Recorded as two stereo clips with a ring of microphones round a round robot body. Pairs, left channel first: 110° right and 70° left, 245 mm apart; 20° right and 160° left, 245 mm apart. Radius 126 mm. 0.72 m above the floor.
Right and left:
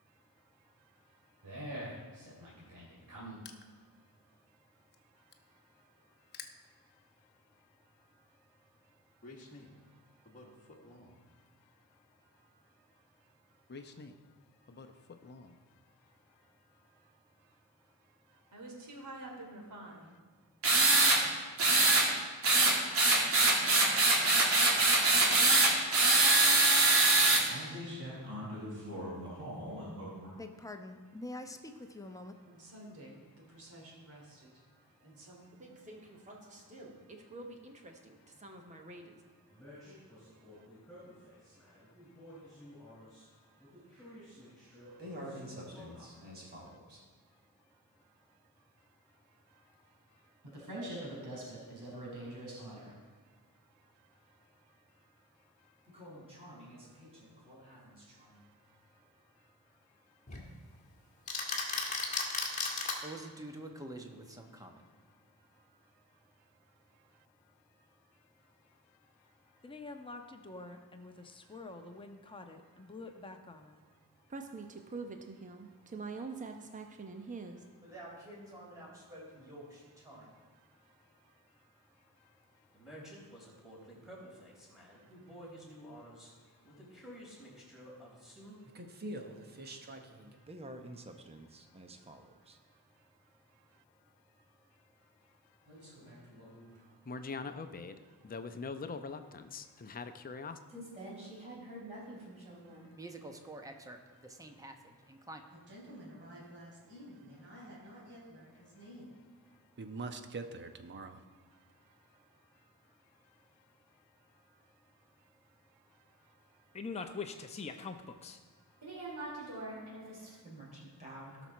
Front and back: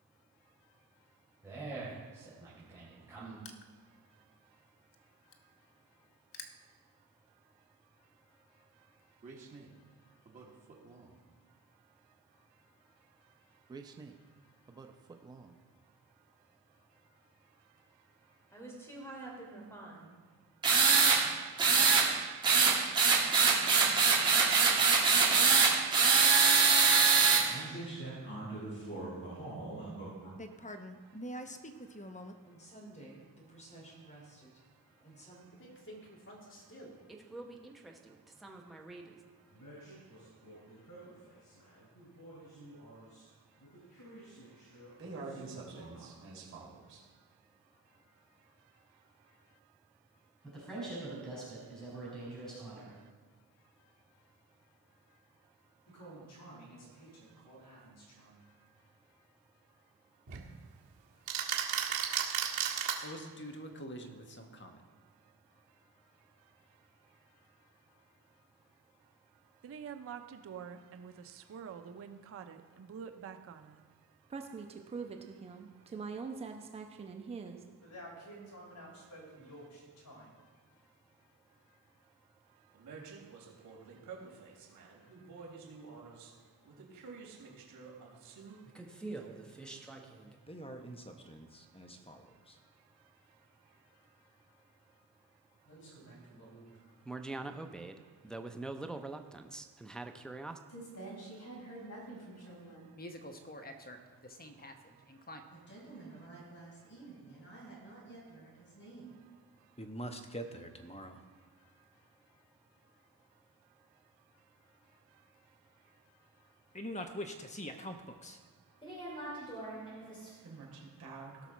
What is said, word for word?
There, said my companion, come. Gray snake, about a foot long. Gray snake, about a foot long. I was too high up in Refine. They stepped onto the floor of the hall and over. Beg pardon, may I speak with you a moment? On Sunday, the procession rested, and some big thing confronts us still. It will be interesting to some of my readers. The merchant was a portly, purple-faced man who bore his new honors with a curious mixture of... They are in substance as follows. But the friendship of a despot is ever a dangerous honor. You call him charming as a patron called Athens charming. Or was it due to a collision with some comet? Then he unlocked a door, and with a swirl the wind caught it and blew it back on him. Trust me to prove it to him, to my own satisfaction and his. With our kids on an outspoken Yorkshire time. The merchant was a portly, purple-faced man who bore his new honors with a curious mixture of Sioux. You could feel the fish striking. They are in substance as follows. Let us go back to Lord. Morgiana obeyed, though with no little reluctance, and had a curiosity. Since then, she had heard nothing from Chopin. Musical score excerpt of the same passage in Klein. A gentleman arrived last evening, and I had not yet learned his name. We must get there tomorrow. I do not wish to see account books. Then he unlocked a door, and this... The merchant bowed.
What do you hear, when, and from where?
1.4 s a man speaking: 80° left, 2.5 m
3.5 s crushing: 60° right, 0.8 m
9.2 s a man speaking: 155° right, 1.4 m
13.7 s a man speaking: 135° right, 0.7 m
18.5 s a woman speaking: 60° left, 2.5 m
20.6 s a drill: 90° left, 2.5 m
27.5 s a man speaking: 25° left, 5 m
30.4 s a woman speaking: 45° right, 0.7 m
32.4 s a woman speaking: 40° left, 3 m
35.5 s a man speaking: 10° left, 2 m
37.1 s a woman speaking: 70° left, 1.1 m
39.5 s a man speaking: 25° right, 5 m
45.0 s a man speaking: 120° left, 3.5 m
50.4 s a man speaking: 65° left, 5 m
55.9 s a man speaking: straight ahead, 5.5 m
60.3 s ticking: 175° right, 1.7 m
63.0 s a man speaking: 5° right, 1.1 m
69.6 s a woman speaking: straight behind, 0.8 m
74.3 s a woman speaking: 105° left, 0.7 m
77.8 s a man speaking: 10° right, 3.5 m
82.7 s a man speaking: 155° left, 3.5 m
88.7 s a man speaking: 60° left, 1.3 m
90.5 s a man speaking: 25° left, 0.8 m
95.7 s a man speaking: 20° left, 5 m
97.0 s a man speaking: 105° right, 0.6 m
100.7 s a woman speaking: straight ahead, 4 m
103.0 s a woman speaking: straight ahead, 0.9 m
105.5 s a woman speaking: 25° left, 4 m
109.8 s a man speaking: 40° left, 0.8 m
116.8 s a man speaking: 65° right, 0.6 m
118.8 s a woman speaking: 50° left, 2.5 m
120.4 s a woman speaking: 130° left, 3.5 m